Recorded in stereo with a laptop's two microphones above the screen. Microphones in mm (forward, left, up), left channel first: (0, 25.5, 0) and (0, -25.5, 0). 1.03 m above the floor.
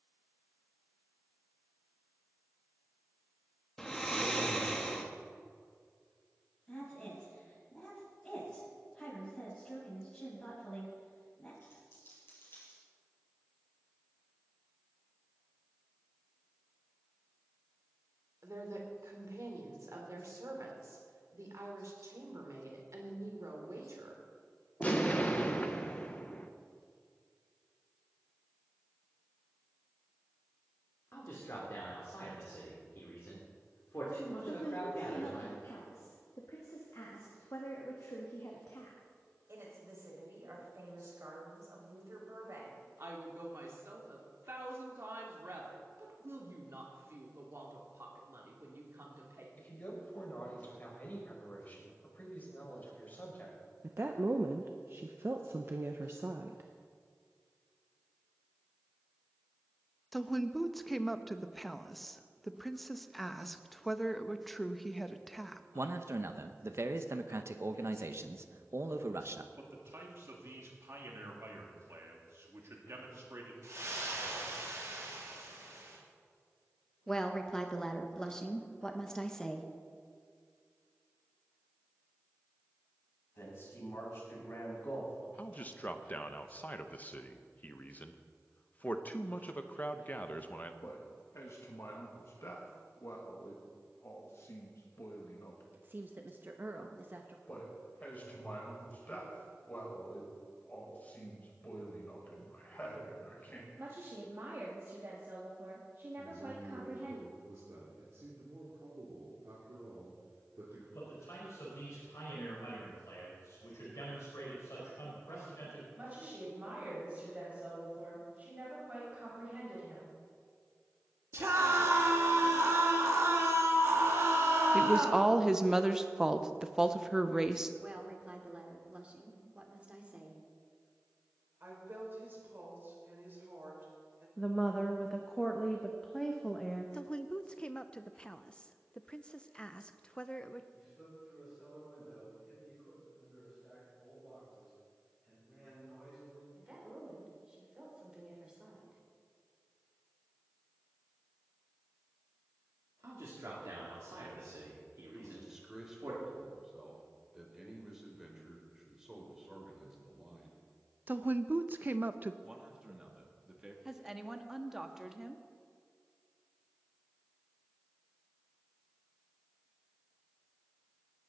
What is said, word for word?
That's it. That's it. Hiram said, stroking his chin thoughtfully. That's... They're the companions of their servants, the Irish chambermaid and the Negro waiter. I'll just drop down outside of the city, he reasoned. For too much but of a crowd gathers when... When he came up to the palace, the princess asked whether it were true he had a tap. In its vicinity are the famous gardens of Luther Burbank. I will go myself a thousand times rather. But will you not feel the want of pocket money when you come to pay? If you go before an audience without any preparation or previous knowledge of your subject... At that moment, she felt something at her side. So when Boots came up to the palace, the princess asked whether it were true he had a tap. One after another, the various democratic organizations all over Russia. But the types of these pioneer ironclads, which had demonstrated... Well, replied the latter, blushing, what must I say? Thence he marched to Grand Gulf. I'll just drop down outside of the city, he reasoned. For too much of a crowd gathers when I... But as to my uncle's death, well, it all seems boiling up. It seems that Mister Earl is after... But as to my uncle's death, well, it all seems boiling up in my head, and I can't... Much as she admired Mister Denisov before, she never quite comprehended. Was that it seemed more probable, after all, that the... But the types of these pioneer ironclads, which had demonstrated such unprecedented... Much as she admired Mister Denisov before, she never quite comprehended him. It was all his mother's fault, the fault of her race. Well, replied the latter, blushing, what must I say? I felt his pulse and his heart. And the mother, with a courtly but playful air. So when Boots came up to the palace, the princess asked whether it would... He slipped through a cellar window, hid the equipment under a stack of old boxes, and ran noisily... At that moment, she felt something at her side. I'll just drop down outside of the city, he reasoned. It was disgraceful to himself that any misadventure should so disorganize the line. So when Boots came up to... One after another, the fair... Has anyone undoctored him?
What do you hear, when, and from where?
3.8 s snoring: 10° left (ahead or behind), 1.5 m
6.7 s a woman speaking: 15° left (ahead or behind), 6.5 m
11.6 s a dropped coin: 40° left (ahead or behind), 5.5 m
18.4 s a woman speaking: 75° right (ahead or behind), 2.5 m
24.8 s an explosion: 30° left (ahead or behind), 0.8 m
31.1 s a man speaking: 50° left (ahead or behind), 3 m
34.5 s a woman speaking: 70° left (ahead or behind), 1.7 m
39.5 s a woman speaking: 65° right (ahead or behind), 5.5 m
43.0 s a woman speaking: 60° right (ahead or behind), 2.5 m
49.6 s a man speaking: 35° left (ahead or behind), 5 m
53.8 s a woman speaking: 50° right (ahead or behind), 0.7 m
60.1 s a woman speaking: centre (ahead or behind), 0.9 m
65.8 s a man speaking: 60° right (ahead or behind), 0.9 m
69.5 s a man speaking: 55° right (ahead or behind), 2 m
73.6 s a splash: 65° right (ahead or behind), 2.5 m
77.1 s a woman speaking: 15° left (ahead or behind), 1.0 m
83.4 s a man speaking: 50° left (ahead or behind), 6 m
85.4 s a man speaking: 35° left (ahead or behind), 0.7 m
90.8 s a man speaking: 65° left (ahead or behind), 1.6 m
95.7 s a woman speaking: 45° right (ahead or behind), 1.0 m
97.5 s a man speaking: 30° left (ahead or behind), 5.5 m
103.8 s a woman speaking: 50° right (ahead or behind), 2 m
106.2 s a man speaking: 60° right (ahead or behind), 3 m
110.9 s a man speaking: 80° left, 4 m
116.0 s a woman speaking: 30° right (ahead or behind), 5.5 m
121.3 s a scream: 55° right (ahead or behind), 1.6 m
124.7 s a woman speaking: 10° right (ahead or behind), 0.7 m
127.8 s a woman speaking: 25° right (ahead or behind), 2.5 m
131.6 s a woman speaking: 45° right (ahead or behind), 5 m
134.4 s a woman speaking: 10° left (ahead or behind), 0.7 m
136.9 s a woman speaking: 20° left (ahead or behind), 0.5 m
140.7 s a man speaking: centre (ahead or behind), 6.5 m
146.6 s a woman speaking: 15° right (ahead or behind), 3.5 m
153.0 s a man speaking: 80° right, 2.5 m
155.1 s a man speaking: 10° right (ahead or behind), 4 m
161.1 s a woman speaking: 40° right (ahead or behind), 0.5 m
162.4 s a man speaking: 20° right (ahead or behind), 2.5 m
163.8 s a woman speaking: 10° right (ahead or behind), 1.3 m